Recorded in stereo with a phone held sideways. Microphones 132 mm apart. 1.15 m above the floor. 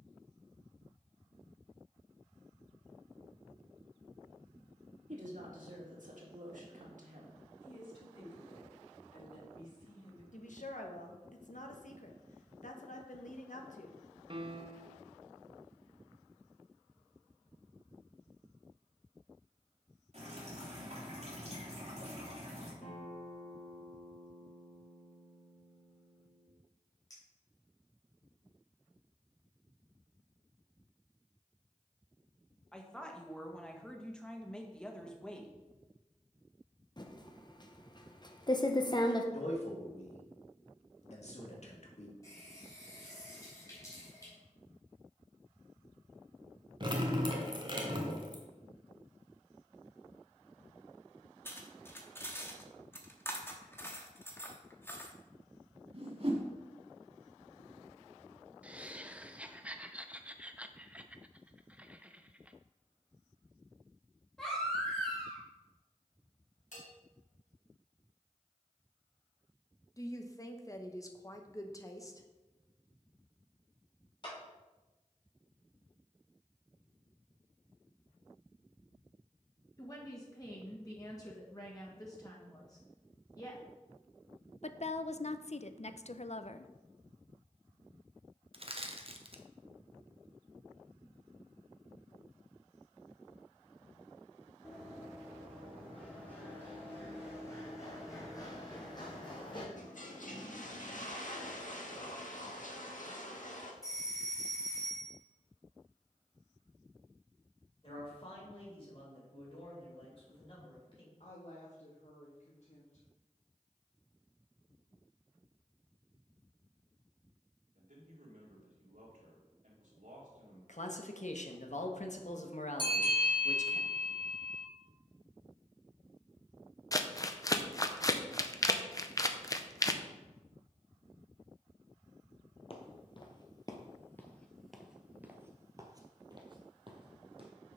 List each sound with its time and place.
5.1 s a woman speaking: 75° right (ahead or behind), 3 m; by 7.3 s 70° right (ahead or behind), 2 m
7.6 s a woman speaking: 65° left (ahead or behind), 3 m
10.3 s a woman speaking: 70° left (ahead or behind), 1.2 m
14.3 s a piano: 40° right (ahead or behind), 0.5 m
20.1 s dripping: 55° right (ahead or behind), 3 m
22.8 s a guitar: 65° left (ahead or behind), 2.5 m
27.1 s a clink: 30° left (ahead or behind), 3.5 m
32.7 s a woman speaking: 5° left (ahead or behind), 1.4 m
37.0 s typing on a keyboard: 35° left (ahead or behind), 0.8 m
39.3 s a man speaking: 60° left (ahead or behind), 2 m
42.2 s a running tap: 25° left (ahead or behind), 4.5 m
46.8 s dripping: 40° right (ahead or behind), 2 m
51.5 s cutlery clinking: 20° left (ahead or behind), 1.1 m
55.9 s a whoosh: 50° right (ahead or behind), 1.5 m
58.6 s laughter: 10° right (ahead or behind), 0.6 m
64.4 s a baby crying: 5° left (ahead or behind), 3.5 m
66.7 s a bell: 70° left (ahead or behind), 2.5 m
70.0 s a woman speaking: 25° left (ahead or behind), 1.0 m
74.2 s a clap: 40° left (ahead or behind), 4 m
79.8 s a woman speaking: 25° left (ahead or behind), 1.5 m
84.6 s a woman speaking: 55° left (ahead or behind), 0.5 m
88.5 s crushing: 45° right (ahead or behind), 0.8 m
94.6 s running footsteps: centre (ahead or behind), 4.5 m; by 99.7 s 40° left (ahead or behind), 3.5 m
99.8 s a toilet flushing: 75° left (ahead or behind), 1.4 m
103.8 s a doorbell: 25° left (ahead or behind), 1.3 m
107.8 s a man speaking: 45° left (ahead or behind), 4.5 m
111.2 s a woman speaking: 55° left (ahead or behind), 1.4 m
117.8 s a man speaking: 75° right (ahead or behind), 2.5 m
120.7 s a man speaking: 65° left (ahead or behind), 1.1 m
122.8 s a bell: 35° right (ahead or behind), 4 m
126.9 s crumpling: 25° left (ahead or behind), 0.6 m
132.7 s footsteps: 45° left (ahead or behind), 1.5 m; by 137.5 s 45° right (ahead or behind), 2 m